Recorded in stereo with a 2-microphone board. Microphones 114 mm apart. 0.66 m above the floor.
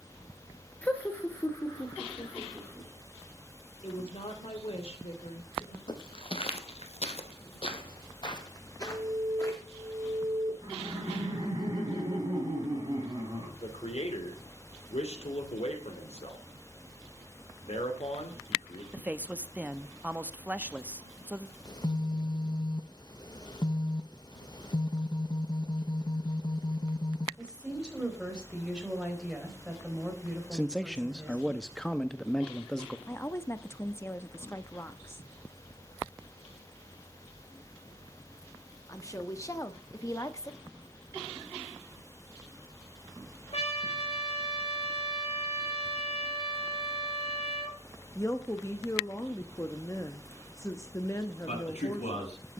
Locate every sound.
0.8 s laughter: 10° left (ahead or behind), 1.4 m; by 2.9 s 30° left (ahead or behind), 3.5 m
3.8 s a woman speaking: 60° left (ahead or behind), 3 m
5.9 s footsteps: 45° left (ahead or behind), 1.7 m; by 9.6 s 25° left (ahead or behind), 3 m
8.8 s an alarm: 10° right (ahead or behind), 5.5 m
10.6 s laughter: 35° right (ahead or behind), 5.5 m
13.6 s a man speaking: 65° left (ahead or behind), 2.5 m
18.9 s a man speaking: 15° right (ahead or behind), 0.6 m
21.6 s a phone buzzing: 40° left (ahead or behind), 0.5 m
27.4 s a woman speaking: 5° right (ahead or behind), 3.5 m
30.5 s a man speaking: 5° left (ahead or behind), 0.6 m
33.1 s a woman speaking: 20° left (ahead or behind), 0.8 m
38.9 s a woman speaking: 30° left (ahead or behind), 1.1 m
43.5 s a trumpet: 65° left (ahead or behind), 2.5 m
48.1 s a woman speaking: 25° left (ahead or behind), 0.9 m
51.5 s a man speaking: 75° left (ahead or behind), 5.5 m